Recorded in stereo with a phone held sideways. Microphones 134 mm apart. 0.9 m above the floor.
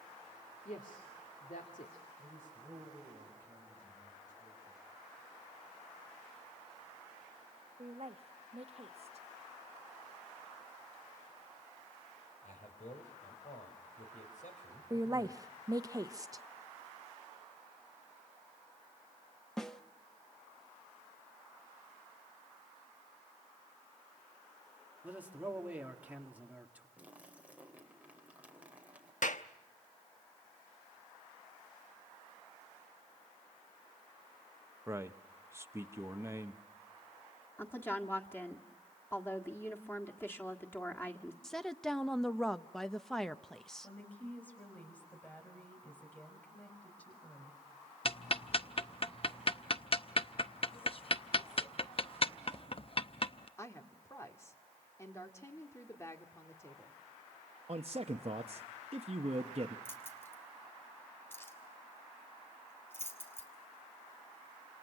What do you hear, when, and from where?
0.7 s a woman speaking: 75° left (ahead or behind), 2.5 m
2.2 s a man speaking: 20° right (ahead or behind), 5.5 m
7.8 s a woman speaking: 50° right (ahead or behind), 1.3 m
12.4 s a man speaking: 65° left (ahead or behind), 5 m
14.9 s a woman speaking: 25° right (ahead or behind), 0.7 m
19.6 s a snare drum: 5° left (ahead or behind), 1.0 m
25.0 s a man speaking: 15° right (ahead or behind), 2 m
27.0 s a splash: 10° right (ahead or behind), 2.5 m
29.2 s a clap: 70° left (ahead or behind), 0.9 m
34.9 s a man speaking: 20° right (ahead or behind), 1.0 m
37.6 s a woman speaking: 20° left (ahead or behind), 1.7 m
41.4 s a woman speaking: 5° left (ahead or behind), 0.8 m
43.8 s a woman speaking: 10° left (ahead or behind), 5.5 m
48.0 s ticking: 45° left (ahead or behind), 0.6 m
53.6 s a woman speaking: 20° left (ahead or behind), 2 m
57.7 s a man speaking: 50° right (ahead or behind), 0.9 m
59.9 s keys jangling: 15° left (ahead or behind), 3 m